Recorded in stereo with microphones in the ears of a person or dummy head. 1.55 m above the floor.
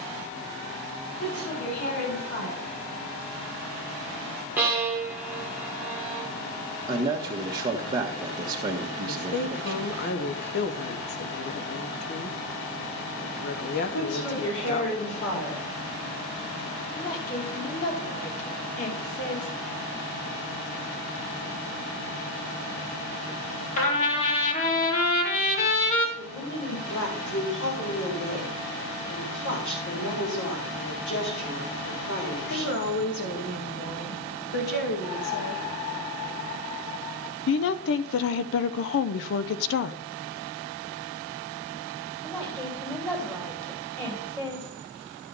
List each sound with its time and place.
1.2 s a woman speaking: 55° left (ahead or behind), 5 m
4.6 s a violin: 10° right (ahead or behind), 1.4 m
6.9 s a man speaking: 25° right (ahead or behind), 1.3 m
9.1 s a woman speaking: 50° left (ahead or behind), 1.0 m
13.9 s a woman speaking: 75° left (ahead or behind), 5.5 m
16.9 s a woman speaking: 45° left (ahead or behind), 3 m
23.8 s a trumpet: 40° left (ahead or behind), 2.5 m
26.2 s a woman speaking: 60° left (ahead or behind), 4 m
32.5 s a woman speaking: 55° left (ahead or behind), 2 m
37.5 s a woman speaking: 65° left (ahead or behind), 0.6 m
42.2 s a woman speaking: 10° left (ahead or behind), 3 m